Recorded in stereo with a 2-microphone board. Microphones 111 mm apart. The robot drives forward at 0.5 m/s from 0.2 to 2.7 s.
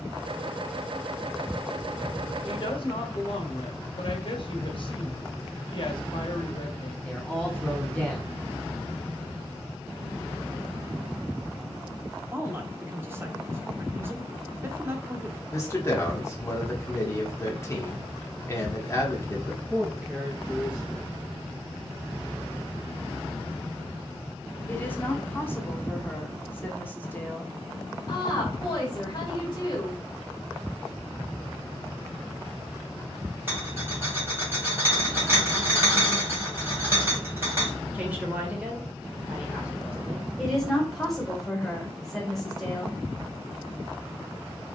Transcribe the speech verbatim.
He does not belong there, but I guess you have seen him. He has fiery red hair. They're all thrown down. All life becomes a cycle. Better not forget. Mister Downs, one of the committee of thirteen, and an advocate of fourth characteristic. It is not possible for her, said Missus Dale. Ah, Poyser, how do you do? Changed her mind again? Patty asked pleasantly. It is not possible for her, said Missus Dale.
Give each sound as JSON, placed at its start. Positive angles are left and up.
{"t": 2.4, "sound": "a woman speaking", "side_deg": 50, "distance_m": 1.1}
{"t": 7.0, "sound": "a man speaking", "side_deg": 10, "distance_m": 1.4}
{"t": 12.3, "sound": "a man speaking", "side_deg": -25, "distance_m": 0.9}
{"t": 15.5, "sound": "a man speaking", "side_deg": 25, "distance_m": 1.2}
{"t": 19.7, "sound": "a man speaking", "side_deg": -10, "distance_m": 2.5}
{"t": 24.7, "sound": "a woman speaking", "side_deg": 20, "distance_m": 0.9}
{"t": 28.1, "sound": "a woman speaking", "side_deg": 40, "distance_m": 1.5}
{"t": 33.5, "sound": "a rattle", "side_deg": -25, "distance_m": 2.5}
{"t": 37.9, "sound": "a woman speaking", "side_deg": -15, "distance_m": 1.9}
{"t": 40.4, "sound": "a woman speaking", "side_deg": 0, "distance_m": 1.3}